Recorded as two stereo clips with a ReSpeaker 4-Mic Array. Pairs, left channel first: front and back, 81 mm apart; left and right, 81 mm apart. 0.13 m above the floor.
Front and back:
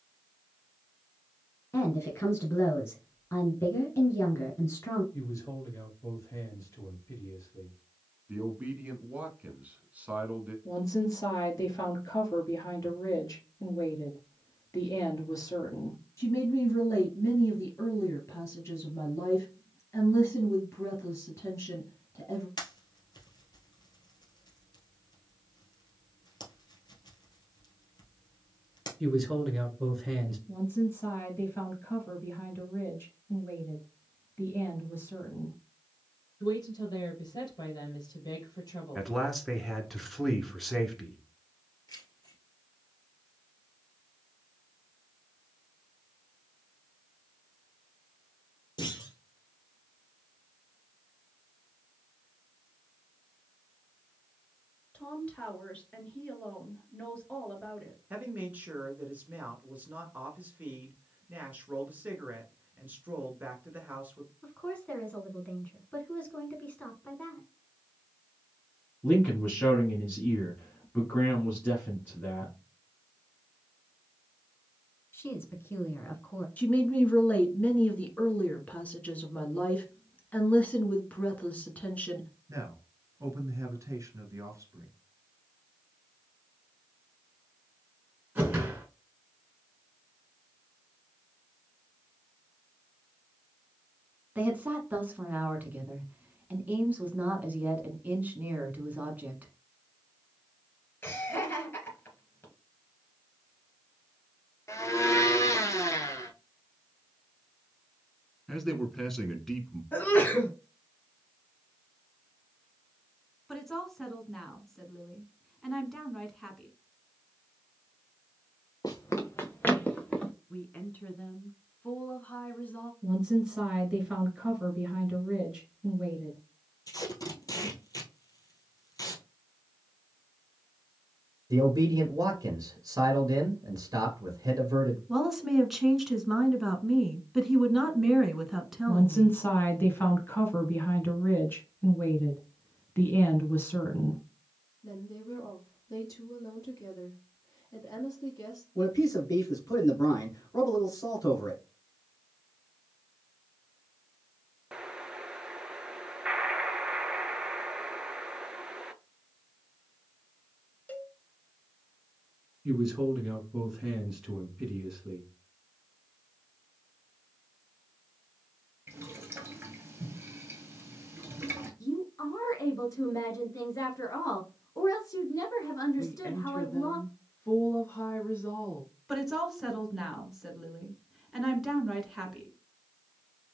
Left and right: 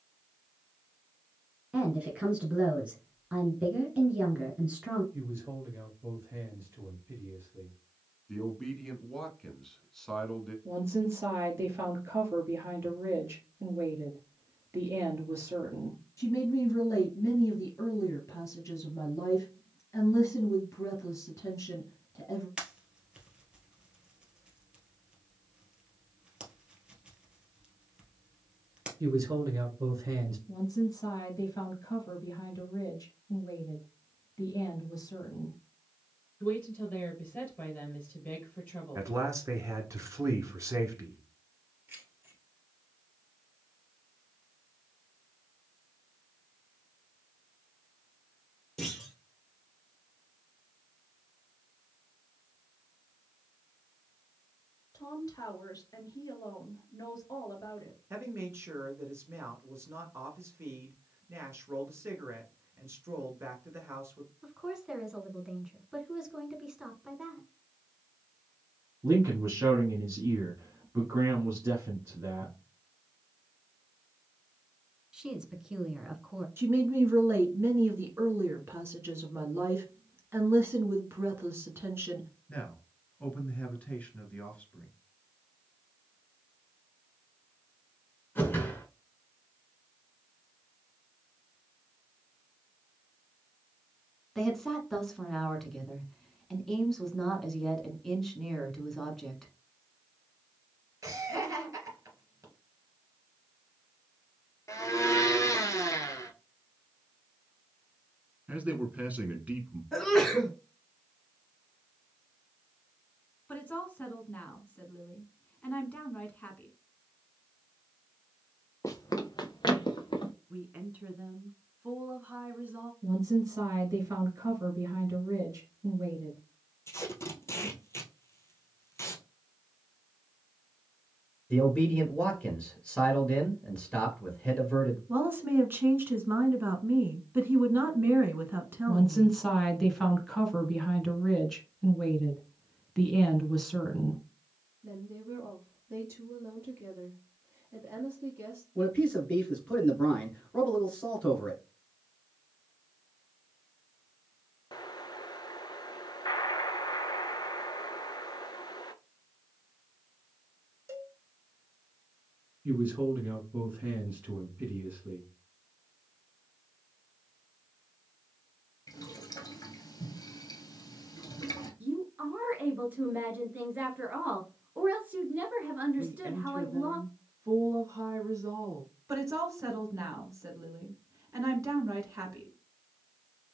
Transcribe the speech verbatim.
And if it comes to blows, I'm bigger and younger and strong. He was holding out both hands to him piteously. The obedient Watkins sidled it. Once inside, they found cover behind a ridge and waited. The end was certain. She made me relate many of the earlier passages of my life and listen with breathless attention to every... He was holding out both hands. Once inside, they found cover behind a ridge and waited. The end was certain. To wait until they are beset by them is to beg for trouble. At last they had to flee for safety. Tom Towers, and he alone, knows all about it. Having made sure that his mount was not off his feed, Nash rolled a cigarette and strolled back to the house with... Of course there is a little danger, but who is going to be stopped by that? Lincoln was shouting in his ear, but Graham was deafened to that. She is peculiar, of course. She made me relate many of the earlier passages of my life and listen with breathless attention. Now, open the habitation of the offspring. They had sat thus for an hour together, and Eames was not as yet an inch nearer to his object. As they were passing a deep... But it's all settled now, said Lily, and I'm downright happy. We enter them full of high resolve. Once inside, they found cover behind a ridge and waited. The obedient Watkins sidled in and stopped with head averted. Wallace may have changed his mind about me, but he would not marry without telling. Once inside, they found cover behind a ridge and waited. The end was certain. Then they were off, they two alone together, and Annesley guessed... When a piece of beef is put in the brine, rub a little salt over it. He was holding out both hands to him piteously. You are able to imagine things after all, or else you'd never have understood how I've long... full of high resolve. But it's all settled now, said Lily, and I'm downright happy.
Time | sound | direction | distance
1.7 | a woman speaking | 25° right | 1.5 m
5.1 | a man speaking | 35° right | 2.5 m
8.3 | a man speaking | 160° left | 1.1 m
10.7 | a woman speaking | 40° right | 2 m
16.2 | a woman speaking | 45° left | 2 m
22.6 | a pop | 15° right | 1.7 m
29.0 | a man speaking | 90° right | 1.7 m
30.5 | a woman speaking | 55° left | 2 m
36.4 | a woman speaking | 20° left | 2.5 m
39.0 | a man speaking | 90° right | 1.4 m
41.9 | keys jangling | 30° right | 2.5 m
48.8 | a clunk | 5° left | 2.5 m
54.9 | a woman speaking | 70° left | 2 m
58.1 | a man speaking | 125° right | 1.6 m
64.4 | a woman speaking | 15° right | 1.3 m
69.0 | a man speaking | 55° right | 1.8 m
75.1 | a woman speaking | 15° right | 1.2 m
76.6 | a woman speaking | 55° right | 1.5 m
82.5 | a man speaking | 155° left | 1.5 m
88.3 | a whoosh | 130° left | 1.6 m
94.3 | a woman speaking | 165° left | 1.4 m
101.0 | laughter | 55° right | 3 m
104.7 | a blender | 45° left | 1.0 m
108.5 | a man speaking | 75° right | 1.1 m
109.9 | a sneeze | 15° left | 1.3 m
113.5 | a woman speaking | 75° left | 1.3 m
118.8 | running footsteps | 40° left | 1.0 m
120.5 | a woman speaking | 45° right | 1.2 m
123.0 | a woman speaking | 100° right | 1.9 m
126.9 | tape being pulled | 35° left | 1.1 m
131.5 | a man speaking | 170° left | 1.4 m
135.1 | a woman speaking | 95° right | 1.1 m
138.9 | a woman speaking | 10° left | 1.5 m
144.8 | a woman speaking | 35° right | 2 m
148.8 | a man speaking | 20° left | 2.5 m
154.7 | an explosion | 100° left | 0.5 m
160.9 | a cowbell | 60° right | 0.7 m
162.7 | a man speaking | 100° right | 1.3 m
168.9 | boiling | 120° left | 1.4 m
171.8 | a woman speaking | 25° right | 1.8 m
176.0 | a woman speaking | 55° right | 1.7 m
179.1 | a woman speaking | 90° right | 1.8 m